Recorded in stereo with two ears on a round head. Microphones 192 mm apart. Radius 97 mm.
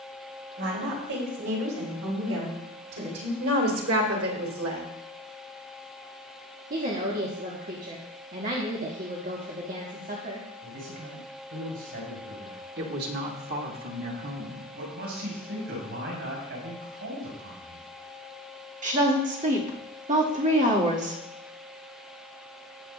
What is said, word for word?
Line up pigs' ears and home we go. To the tune. Not a scrap of it was left. He's an odious little creature, and I knew that he would go for the dancing sucker. And this night, it was settled for them. It was not far from their home. What must he think of my not having called upon him? She doesn't sleep, not three hours.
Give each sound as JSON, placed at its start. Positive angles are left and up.
{"t": 0.6, "sound": "a woman speaking", "side_deg": -60, "distance_m": 3.5}
{"t": 3.4, "sound": "a woman speaking", "side_deg": -65, "distance_m": 2.5}
{"t": 6.7, "sound": "a woman speaking", "side_deg": -40, "distance_m": 1.5}
{"t": 10.6, "sound": "a man speaking", "side_deg": -70, "distance_m": 5.0}
{"t": 12.8, "sound": "a woman speaking", "side_deg": -50, "distance_m": 1.6}
{"t": 14.8, "sound": "a man speaking", "side_deg": -70, "distance_m": 5.5}
{"t": 18.8, "sound": "a woman speaking", "side_deg": -35, "distance_m": 2.0}